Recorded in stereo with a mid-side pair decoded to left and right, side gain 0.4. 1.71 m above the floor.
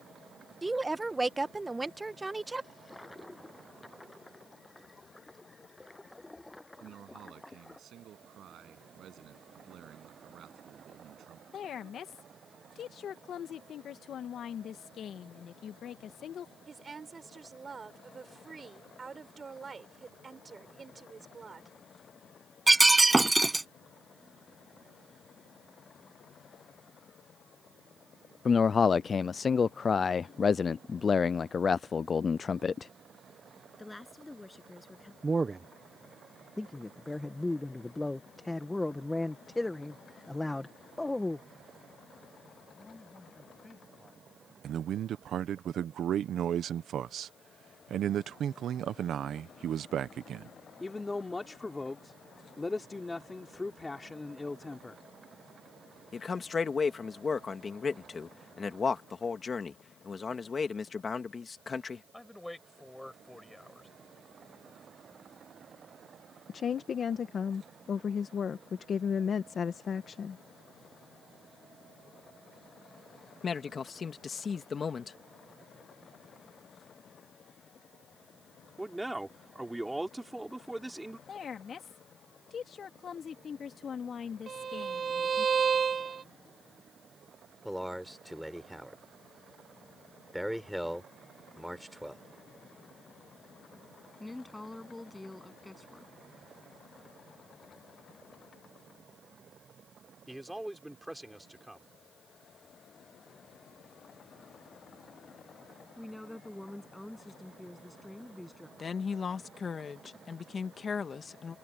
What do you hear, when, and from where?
0.6 s a woman speaking: 20° right
2.6 s a toilet flushing: 10° left
6.8 s a man speaking: 70° right
11.5 s a woman speaking: 65° left
16.7 s a woman speaking: 35° right
22.7 s breaking glass: 15° right
28.4 s a man speaking: 45° left
33.8 s a woman speaking: 15° left
35.2 s a man speaking: 30° right
36.6 s a man speaking: 15° left
42.8 s a man speaking: 20° left
44.6 s a man speaking: 70° right
50.8 s a man speaking: 20° left
56.1 s a man speaking: 40° left
62.1 s a man speaking: 10° left
66.5 s a woman speaking: 50° left
73.4 s a man speaking: 45° left
78.8 s a man speaking: 10° right
81.3 s a woman speaking: 50° left
84.5 s a violin: 50° right
87.7 s a man speaking: straight ahead
94.2 s a woman speaking: 15° left
100.3 s a man speaking: 10° right
106.0 s a woman speaking: 5° left
108.8 s a woman speaking: 45° left